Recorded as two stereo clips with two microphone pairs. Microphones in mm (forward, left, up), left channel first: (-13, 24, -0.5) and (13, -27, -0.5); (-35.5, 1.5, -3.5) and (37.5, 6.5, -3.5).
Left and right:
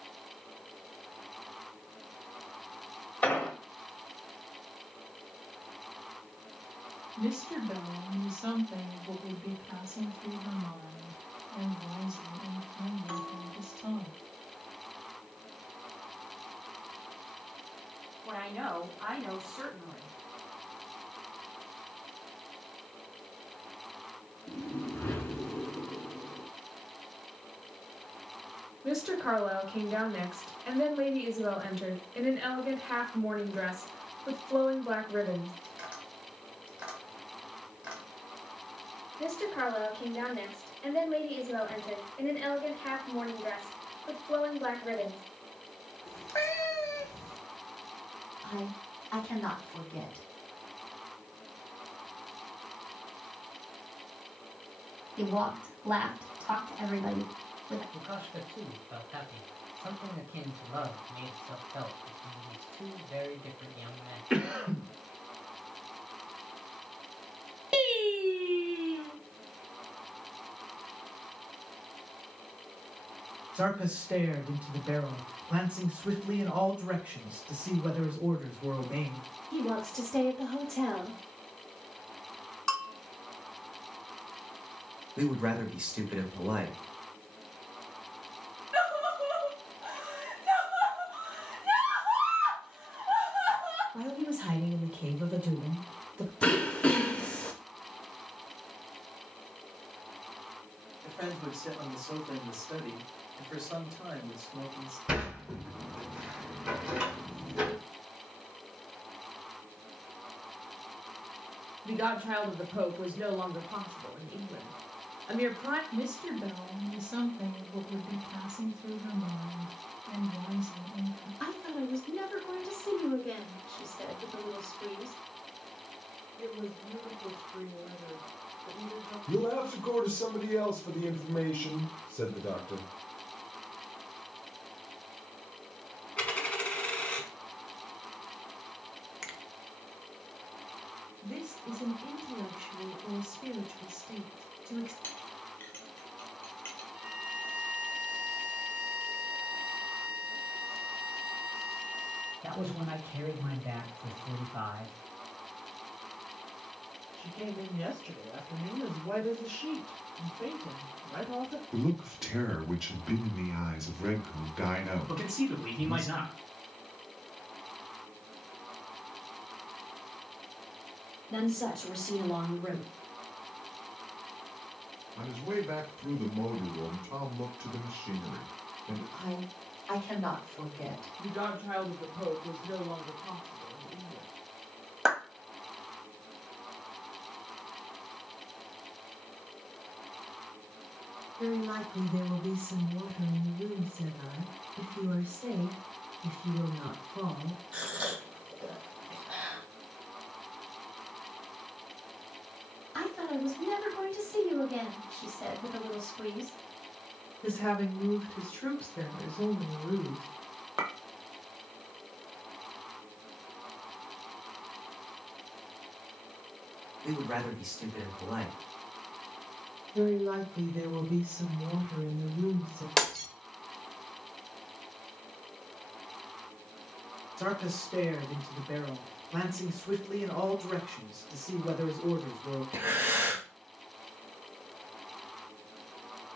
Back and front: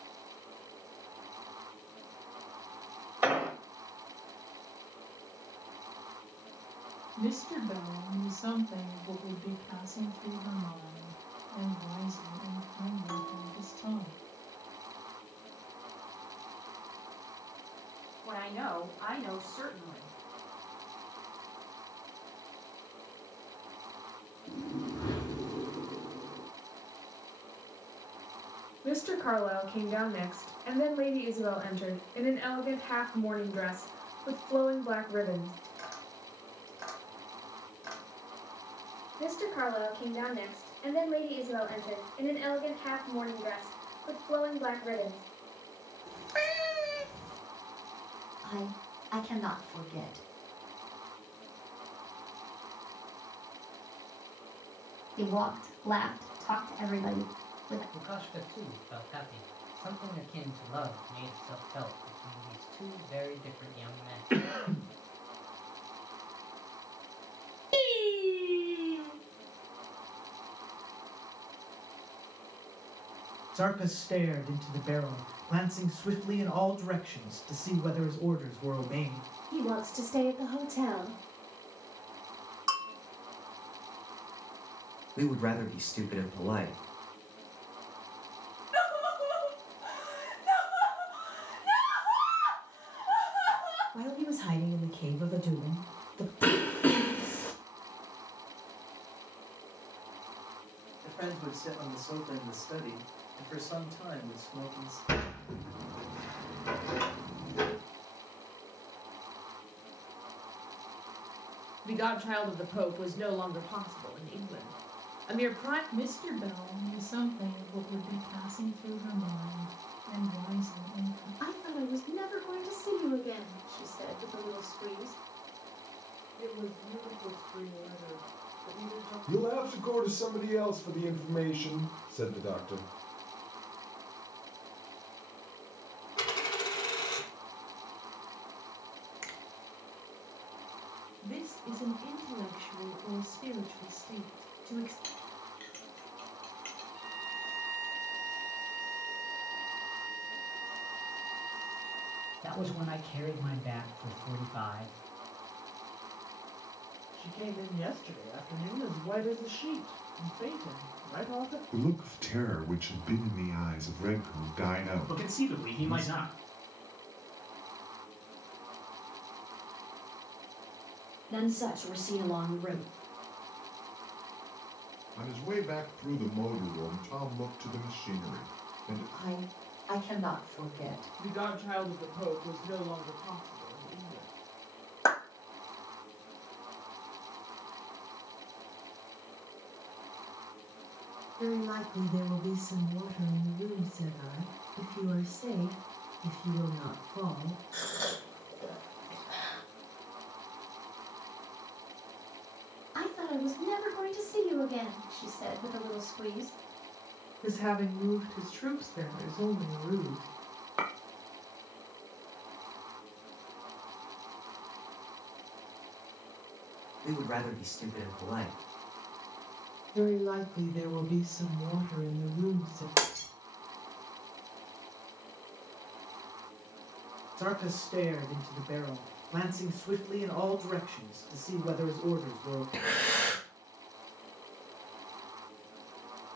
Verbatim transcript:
Mister Bell knew something of what would be passing through her mind, and wisely and kindly held his tongue. What I know, I know certainly. Mister Carlyle came down next, and then Lady Isabel entered, in an elegant half-mourning dress, with flowing black ribbons. Mister Carlyle came down next, and then Lady Isabel entered, in an elegant half-mourning dress, with flowing black ribbons. I, I cannot forget. He walked, laughed, talked to everybody. With Lukashka, too, felt happy. Something akin to love made itself felt between these two very different young men. Zarpa stared into the barrel, glancing swiftly in all directions to see whether his orders were obeyed. He wants to stay at the hotel. We would rather be stupid and polite. While he was hiding in the cave of Adullam, the... The friends would sit on the sofa in the study, and for some time would smoke and... To be godchild of the Pope was no longer possible in England. A mere prime... Mister Bell knew something of what would be passing through her mind, and wisely and... I thought I was never going to see you again, she said with a little squeeze. It was beautiful spring weather, but neither Doctor... You'll have to go to somebody else for the information, said the doctor. This is an intellectual or spiritual state. To ex That was when I carried my bat for forty-five. She came in yesterday afternoon as white as a sheet and fainted right off it. The look of terror which had been in the eyes of Redcoat died out. But conceivably he might not. None such were seen along the road. On his way back through the motor room, Tom looked to the machinery. And I, I cannot forget. The godchild of the Pope was no longer possible in England. Very likely there will be some water in the room, said I. If you are safe, if you will not fall. I thought I was never going to see you again, she said with a little squeeze. His having moved his troops there is only a ruse. We would rather be stupid and polite. Very likely there will be some water in the room, said... Zarpa stared into the barrel, glancing swiftly in all directions to see whether his orders were...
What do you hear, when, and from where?
3.2 s an explosion: 60° left, 0.9 m
7.2 s a woman speaking: 140° right, 1.7 m
13.1 s a bell: straight behind, 2 m
18.2 s a woman speaking: 140° right, 2 m
24.5 s a whoosh: 165° left, 0.6 m
28.8 s a woman speaking: 145° right, 1.1 m
35.6 s tapping: 5° right, 1.6 m
39.2 s a woman speaking: 170° right, 1.6 m
46.1 s a cat meowing: 90° left, 0.6 m
48.4 s a woman speaking: 75° left, 1.4 m
55.2 s a woman speaking: 125° right, 2.5 m
57.9 s a man speaking: 105° right, 1.6 m
64.3 s a cough: 20° right, 0.9 m
67.7 s singing: 10° left, 0.9 m
73.5 s a man speaking: 65° right, 1.3 m
79.5 s a woman speaking: 40° left, 1.1 m
82.7 s a bell: 40° left, 0.9 m
85.2 s a man speaking: 125° right, 1.0 m
88.7 s a scream: 130° right, 2.5 m
93.9 s a woman speaking: 20° right, 0.9 m
96.4 s throat clearing: 160° left, 0.5 m
101.0 s a man speaking: 140° right, 1.8 m
105.1 s a sliding door: 140° right, 2 m
111.8 s a woman speaking: 85° right, 0.9 m
115.9 s a woman speaking: 10° right, 0.9 m
121.4 s a woman speaking: 170° right, 1.0 m
126.4 s a woman speaking: 140° right, 2 m
129.3 s a man speaking: 155° left, 1.1 m
136.2 s a dropped coin: 175° right, 0.8 m
139.2 s a finger snap: 10° left, 0.6 m
141.2 s a woman speaking: 25° right, 1.0 m
145.0 s a clink: 140° left, 0.9 m
146.9 s a violin: 125° right, 1.7 m
152.4 s a man speaking: 90° right, 1.5 m
157.2 s a woman speaking: 160° right, 1.3 m
161.7 s a man speaking: 15° left, 1.0 m
165.1 s a man speaking: 145° right, 2 m
171.3 s a woman speaking: 50° left, 1.3 m
175.2 s a man speaking: 120° right, 1.0 m
179.1 s a woman speaking: 165° right, 1.9 m
181.2 s a woman speaking: 105° right, 1.9 m
185.1 s a clap: 145° right, 1.5 m
191.4 s a woman speaking: 25° right, 1.8 m
197.7 s a gasp: 130° right, 2.5 m
202.9 s a woman speaking: 165° right, 2 m
207.4 s a woman speaking: 135° left, 1.5 m
210.8 s a clink: 60° right, 0.6 m
217.0 s a man speaking: 150° right, 1.7 m
219.9 s a woman speaking: 105° right, 1.8 m
223.0 s breaking glass: 35° left, 0.7 m
227.4 s a man speaking: 30° left, 0.9 m
232.7 s breathing: 110° right, 0.8 m